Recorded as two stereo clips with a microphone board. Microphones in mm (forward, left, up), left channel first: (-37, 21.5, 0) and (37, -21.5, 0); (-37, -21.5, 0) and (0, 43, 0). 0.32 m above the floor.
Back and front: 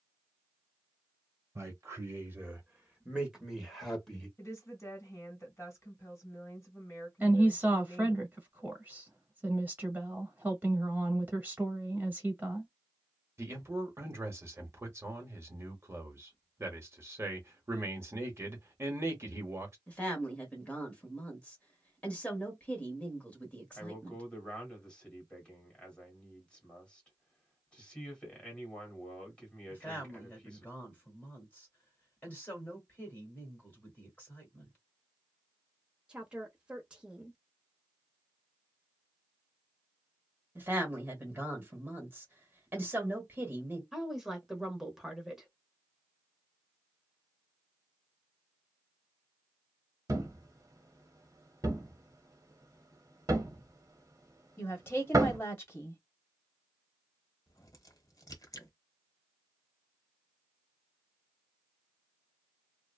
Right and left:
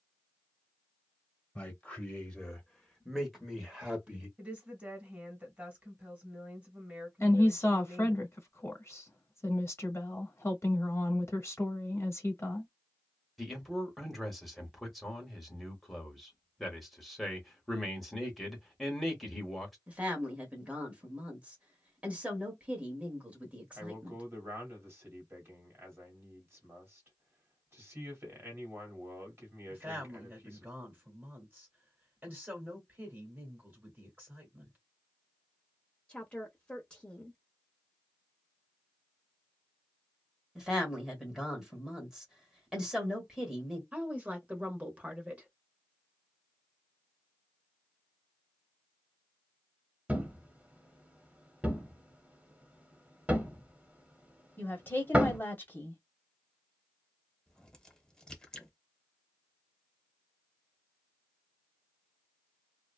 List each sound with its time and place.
1.6 s a man speaking: 60° right, 1.5 m; by 4.3 s 85° left, 1.2 m
4.4 s a woman speaking: 120° left, 1.8 m
7.2 s a woman speaking: 90° right, 1.1 m
13.4 s a man speaking: 30° right, 1.0 m
19.9 s a woman speaking: 105° left, 1.2 m
23.7 s a man speaking: 80° left, 1.8 m
29.7 s a woman speaking: 100° left, 1.7 m
36.1 s a woman speaking: 85° right, 0.9 m
40.5 s a woman speaking: 15° right, 1.4 m
43.9 s a woman speaking: 45° left, 0.9 m
50.1 s a thud: 5° right, 0.8 m
54.6 s a woman speaking: 160° right, 1.2 m
57.5 s a crack: 165° left, 0.9 m